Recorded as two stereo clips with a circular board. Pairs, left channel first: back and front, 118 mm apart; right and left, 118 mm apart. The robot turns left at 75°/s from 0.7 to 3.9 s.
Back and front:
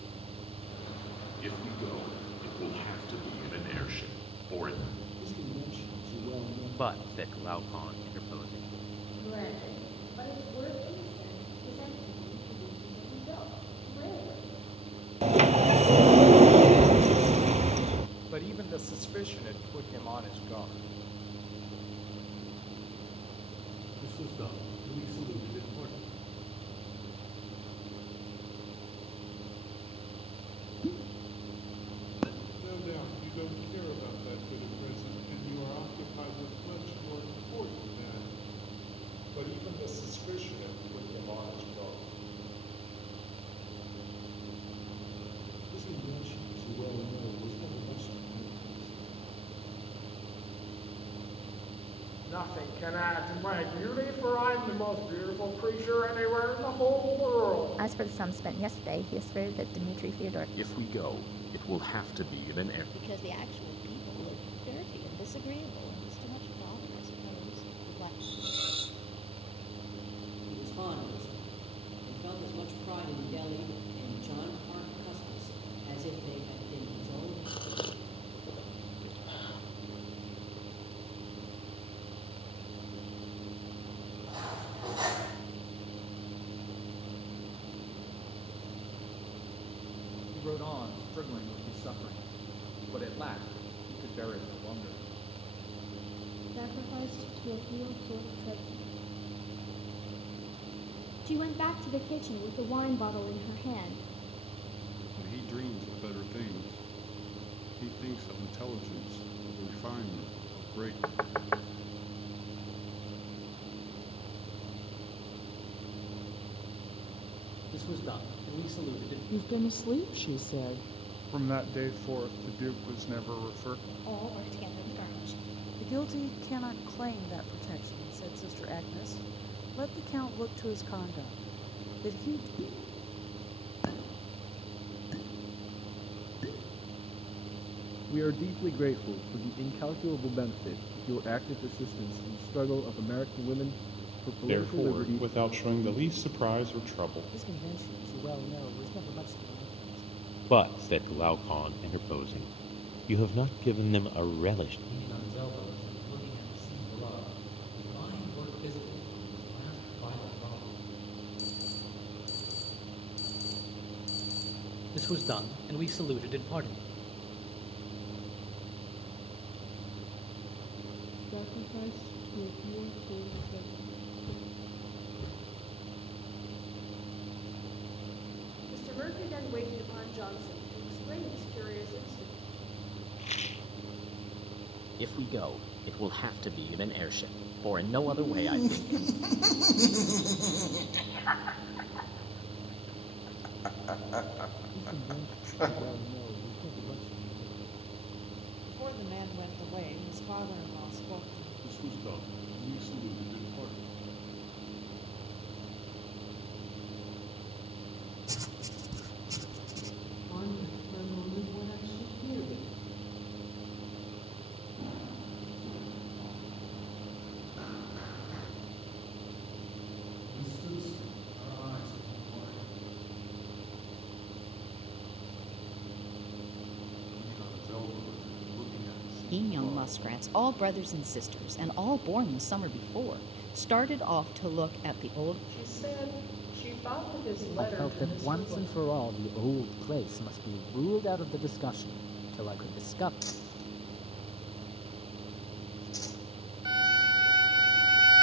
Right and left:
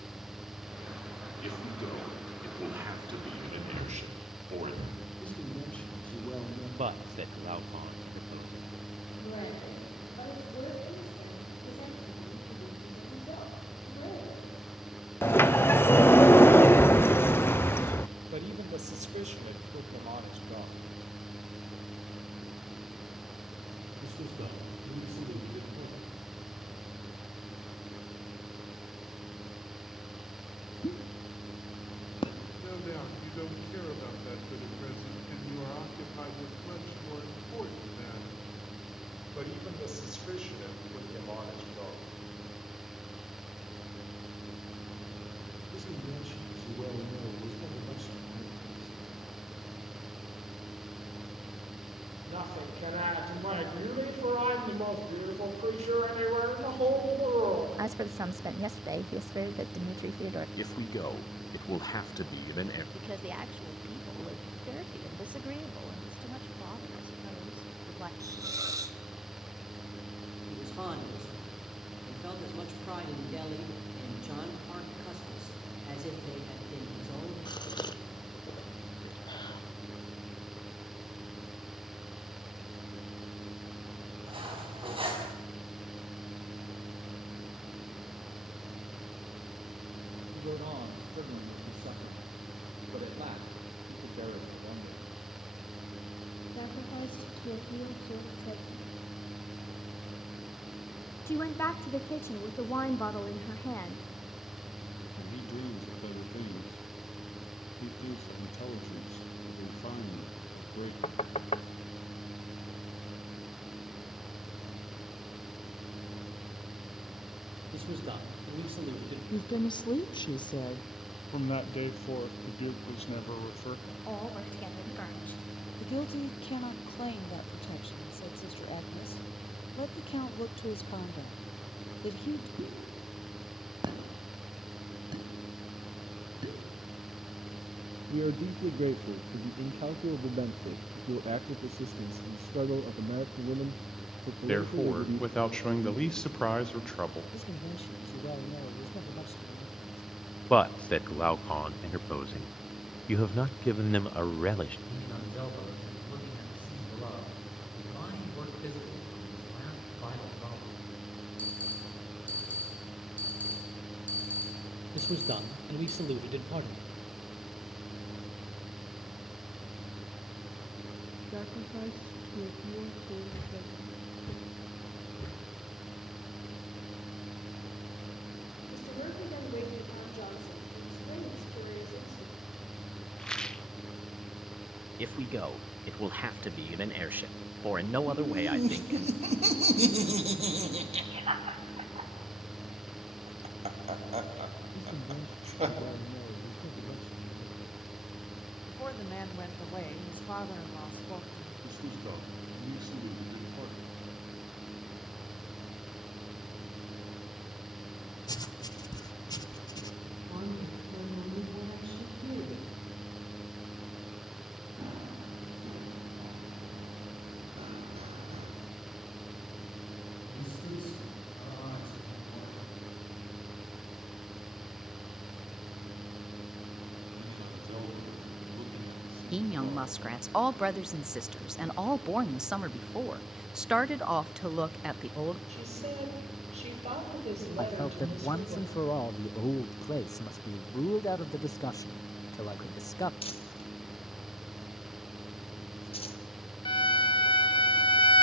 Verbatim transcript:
If we go, we'll have to be in an airship, or in a... Mister Lynch is a well-known... But, said Glaucon, interposing. Granted, but if we're innocent, does anything need to be where we go? Really? But even the suspicion had put him on his guard. Mister Stout, can you see the unit point? No doubt you don't care about that for the present, and you are occupied with much more important matters. But even the suspicion had put him on his guard. Mister Lynch, as you well know, was never much to hide things. Nothing can add to my beauty, for I'm the most beautiful creature anywhere in the whole world. As for the sum spent yesterday, he asserted that Dmitri Fyodor... If we go, it will have to be in an air... Because the actual people live dirty and disagreeable, and it's too much bother, I suppose. Reply. He was fond of Islam, and felt as much pride in Delhi and John Hart Custis as if they had been his own. He rode on, struggling with these sufferings, but at last he could bear it no longer. Sacrificed to a few sort of trifles. She went back to the kitchen with the wine bottle in her hand. When he dreams of better things, he thinks of intelligence, of refinement, of breaking. This was done, and we saluted and... You've been asleep, she said. From that day forth, the Duke was never referred... All were scantily furnished. The guilty cannot claim that protection, said Sister Agnes. Let the Count look to his conduct. That he... We are deeply grateful for the incalculable benefit of your active assistance in the struggle of American women for political Therefore, liberty. Without showing the least surprise or trouble. This convention, as you well know, was never much to my taste. But, said Glaucon, interposing, you have not given them a relish. Leaning on his elbows and looking at the scene below, his mind worked busily on his last vital problem. This was done, and we saluted and parted. Sacrificed to a few sort of trifles. Mister Murphy then waited upon Johnson to explain this curious incident. If we go, it will have to be in an airship, for in no other way, I think. This convention, you well know, was never much to my taste. Before the man went away, his father-in-law spoke to him. This was done, and we saluted and parted. Pondered for a moment what I should do. We stood still, our eyes upon the water. Leaning on his elbows and looking at the sea. Fifteen young muskrats, all brothers and sisters, and all born the summer before, started off to look at the old... She said she thought that his letter... I felt that once and for all the old place must be ruled out of the discussion till I could discover...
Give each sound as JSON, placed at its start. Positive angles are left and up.
{"t": 1.4, "sound": "a man speaking", "azimuth_deg": -95, "distance_m": 4.5}
{"t": 3.7, "sound": "a thud", "azimuth_deg": 150, "distance_m": 5.5}
{"t": 5.2, "sound": "a man speaking", "azimuth_deg": -10, "distance_m": 3.5}
{"t": 6.8, "sound": "a man speaking", "azimuth_deg": 100, "distance_m": 1.0}
{"t": 9.2, "sound": "a woman speaking", "azimuth_deg": -120, "distance_m": 5.5}
{"t": 15.2, "sound": "a sliding door", "azimuth_deg": -20, "distance_m": 0.8}
{"t": 18.3, "sound": "a man speaking", "azimuth_deg": 80, "distance_m": 2.0}
{"t": 24.0, "sound": "a man speaking", "azimuth_deg": 70, "distance_m": 4.5}
{"t": 30.8, "sound": "a pop", "azimuth_deg": -85, "distance_m": 1.3}
{"t": 32.6, "sound": "a man speaking", "azimuth_deg": -160, "distance_m": 4.5}
{"t": 39.4, "sound": "a man speaking", "azimuth_deg": 5, "distance_m": 5.5}
{"t": 45.7, "sound": "a man speaking", "azimuth_deg": 180, "distance_m": 6.0}
{"t": 52.3, "sound": "a woman speaking", "azimuth_deg": 110, "distance_m": 6.0}
{"t": 57.8, "sound": "a woman speaking", "azimuth_deg": 50, "distance_m": 0.6}
{"t": 60.6, "sound": "a man speaking", "azimuth_deg": -135, "distance_m": 0.8}
{"t": 62.9, "sound": "a woman speaking", "azimuth_deg": 170, "distance_m": 1.0}
{"t": 68.2, "sound": "a hiss", "azimuth_deg": 30, "distance_m": 1.3}
{"t": 70.5, "sound": "a man speaking", "azimuth_deg": 5, "distance_m": 4.5}
{"t": 77.5, "sound": "a gasp", "azimuth_deg": -140, "distance_m": 0.8}
{"t": 84.3, "sound": "cutlery clinking", "azimuth_deg": 50, "distance_m": 6.5}
{"t": 90.3, "sound": "a man speaking", "azimuth_deg": 90, "distance_m": 2.5}
{"t": 96.5, "sound": "a woman speaking", "azimuth_deg": -45, "distance_m": 2.5}
{"t": 101.3, "sound": "a woman speaking", "azimuth_deg": -160, "distance_m": 1.0}
{"t": 105.2, "sound": "a man speaking", "azimuth_deg": -90, "distance_m": 1.4}
{"t": 111.0, "sound": "knocking", "azimuth_deg": -115, "distance_m": 0.7}
{"t": 117.7, "sound": "a man speaking", "azimuth_deg": 130, "distance_m": 3.0}
{"t": 119.3, "sound": "a woman speaking", "azimuth_deg": -140, "distance_m": 0.9}
{"t": 121.3, "sound": "a man speaking", "azimuth_deg": -60, "distance_m": 1.0}
{"t": 123.9, "sound": "a woman speaking", "azimuth_deg": -165, "distance_m": 3.0}
{"t": 125.8, "sound": "a woman speaking", "azimuth_deg": -120, "distance_m": 0.7}
{"t": 132.6, "sound": "a pop", "azimuth_deg": 125, "distance_m": 2.0}
{"t": 138.1, "sound": "a man speaking", "azimuth_deg": 110, "distance_m": 0.6}
{"t": 144.5, "sound": "a man speaking", "azimuth_deg": -5, "distance_m": 1.6}
{"t": 147.3, "sound": "a man speaking", "azimuth_deg": -115, "distance_m": 1.4}
{"t": 150.5, "sound": "a man speaking", "azimuth_deg": -170, "distance_m": 0.5}
{"t": 154.9, "sound": "a man speaking", "azimuth_deg": -165, "distance_m": 6.0}
{"t": 161.4, "sound": "an alarm", "azimuth_deg": -15, "distance_m": 4.0}
{"t": 164.9, "sound": "a man speaking", "azimuth_deg": 85, "distance_m": 1.3}
{"t": 171.3, "sound": "a woman speaking", "azimuth_deg": 165, "distance_m": 1.7}
{"t": 173.3, "sound": "a thud", "azimuth_deg": -155, "distance_m": 1.8}
{"t": 178.7, "sound": "a woman speaking", "azimuth_deg": -95, "distance_m": 5.5}
{"t": 183.2, "sound": "a rattle", "azimuth_deg": -175, "distance_m": 0.6}
{"t": 185.0, "sound": "a man speaking", "azimuth_deg": 25, "distance_m": 0.7}
{"t": 188.1, "sound": "laughter", "azimuth_deg": 115, "distance_m": 3.5}
{"t": 194.7, "sound": "a man speaking", "azimuth_deg": -110, "distance_m": 1.1}
{"t": 198.7, "sound": "a woman speaking", "azimuth_deg": -15, "distance_m": 1.8}
{"t": 201.6, "sound": "a man speaking", "azimuth_deg": 35, "distance_m": 3.5}
{"t": 208.3, "sound": "writing", "azimuth_deg": -50, "distance_m": 0.8}
{"t": 210.0, "sound": "a woman speaking", "azimuth_deg": 130, "distance_m": 9.0}
{"t": 214.8, "sound": "running footsteps", "azimuth_deg": 25, "distance_m": 6.5}
{"t": 220.2, "sound": "a man speaking", "azimuth_deg": -45, "distance_m": 10.0}
{"t": 227.1, "sound": "a man speaking", "azimuth_deg": 55, "distance_m": 4.5}
{"t": 229.3, "sound": "a woman speaking", "azimuth_deg": 5, "distance_m": 0.5}
{"t": 235.5, "sound": "a woman speaking", "azimuth_deg": 110, "distance_m": 6.5}
{"t": 237.6, "sound": "a man speaking", "azimuth_deg": -140, "distance_m": 0.6}
{"t": 243.2, "sound": "crumpling", "azimuth_deg": -120, "distance_m": 1.5}
{"t": 246.7, "sound": "a violin", "azimuth_deg": -50, "distance_m": 0.7}